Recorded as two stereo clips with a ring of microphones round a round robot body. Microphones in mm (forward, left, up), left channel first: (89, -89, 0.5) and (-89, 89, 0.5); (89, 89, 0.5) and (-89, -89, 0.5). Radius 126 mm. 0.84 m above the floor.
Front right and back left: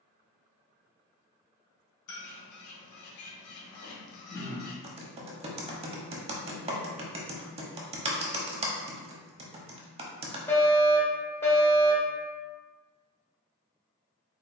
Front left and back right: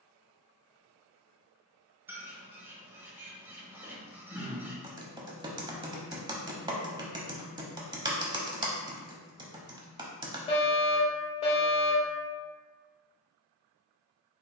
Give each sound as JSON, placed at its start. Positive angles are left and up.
{"t": 2.1, "sound": "a bird", "azimuth_deg": -55, "distance_m": 0.9}
{"t": 4.8, "sound": "typing on a keyboard", "azimuth_deg": 170, "distance_m": 0.7}
{"t": 10.5, "sound": "a fire alarm", "azimuth_deg": 25, "distance_m": 1.4}